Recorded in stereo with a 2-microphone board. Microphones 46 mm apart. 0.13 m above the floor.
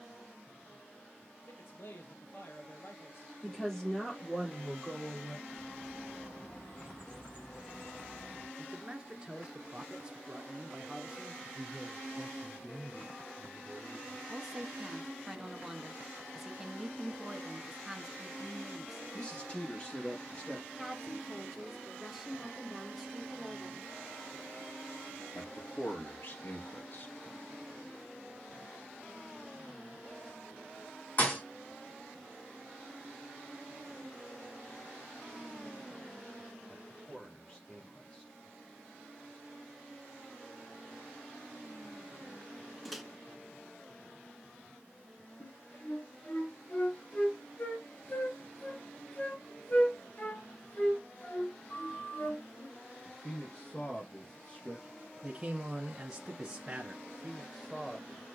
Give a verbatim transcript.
Because not one will go away. Did the master tell us the profits brought in by harvesting? All safe now, cried Olawanda, as he came leaping toward them with his hands full of green leaves. Missus Teeter stood up and stepped. Cabs and carriages were rushing up and down the street below them. At the coroner's inquest. They came on as thick as spatter. Phoenix saw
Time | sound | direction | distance
1.5 | a man speaking | 60° left (ahead or behind) | 3 m
3.4 | a woman speaking | 15° left (ahead or behind) | 3.5 m
5.5 | a bird | 45° left (ahead or behind) | 3 m
8.6 | a man speaking | 20° right (ahead or behind) | 1.5 m
11.4 | a man speaking | 10° right (ahead or behind) | 2.5 m
14.3 | a woman speaking | 5° right (ahead or behind) | 1.3 m
19.1 | a man speaking | 30° left (ahead or behind) | 4 m
20.7 | a woman speaking | 5° left (ahead or behind) | 3 m
25.3 | a man speaking | 60° left (ahead or behind) | 2.5 m
31.2 | a thud | 35° left (ahead or behind) | 3 m
36.7 | a man speaking | 25° left (ahead or behind) | 4.5 m
42.9 | a microwave | centre (ahead or behind) | 0.9 m
45.4 | a flute | 40° left (ahead or behind) | 2.5 m
51.7 | a flute | 55° left (ahead or behind) | 0.7 m
53.0 | a man speaking | 30° left (ahead or behind) | 3.5 m
55.2 | a man speaking | 20° right (ahead or behind) | 1.1 m
57.0 | a man speaking | 15° left (ahead or behind) | 5.5 m